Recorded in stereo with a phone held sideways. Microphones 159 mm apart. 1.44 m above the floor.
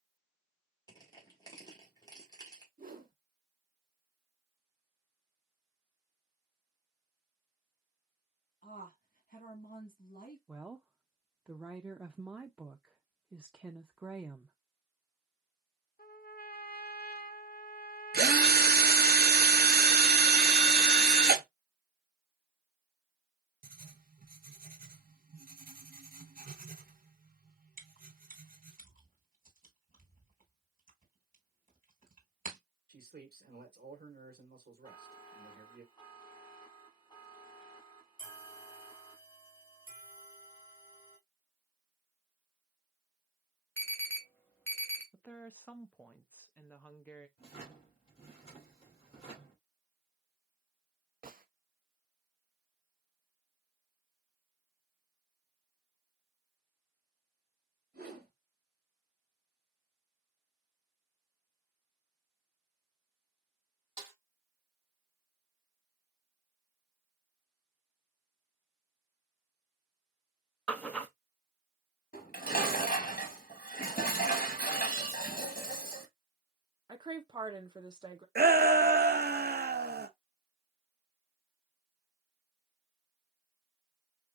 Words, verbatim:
Ah, had Armand's life... Well, the writer of my book is Kenneth Grahame. She sleeps and lets all her nerves and muscles rest. And then her gift. But there are some points in the Hungarian... I crave pardon for this digression. Ah!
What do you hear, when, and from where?
0.9 s crushing: 25° left (ahead or behind), 1.9 m
2.8 s a whoosh: 55° right (ahead or behind), 1.6 m
8.6 s a woman speaking: 60° left (ahead or behind), 1.6 m
10.5 s a woman speaking: 5° right (ahead or behind), 0.5 m
16.0 s a trumpet: 75° left (ahead or behind), 0.6 m
18.1 s a drill: 80° right, 0.8 m
23.6 s writing: 70° right (ahead or behind), 0.9 m
27.8 s chewing: 55° right (ahead or behind), 2 m
32.9 s a man speaking: 80° right, 1.3 m
34.8 s a buzzer: 30° left (ahead or behind), 1.5 m
38.2 s a bell: 55° left (ahead or behind), 1.5 m
43.8 s an alarm: 15° left (ahead or behind), 1.3 m
45.1 s a woman speaking: 10° left (ahead or behind), 0.6 m
47.4 s a drawer: 35° left (ahead or behind), 2.5 m
51.2 s a gunshot: 65° right (ahead or behind), 0.7 m
57.9 s a whoosh: 80° right, 1.7 m
64.0 s a snare drum: 35° left (ahead or behind), 3 m
70.7 s breathing: 10° left (ahead or behind), 0.7 m
72.1 s dishes clattering: 65° left (ahead or behind), 1.1 m
76.9 s a woman speaking: 25° right (ahead or behind), 0.8 m
78.3 s a shout: 90° right, 0.7 m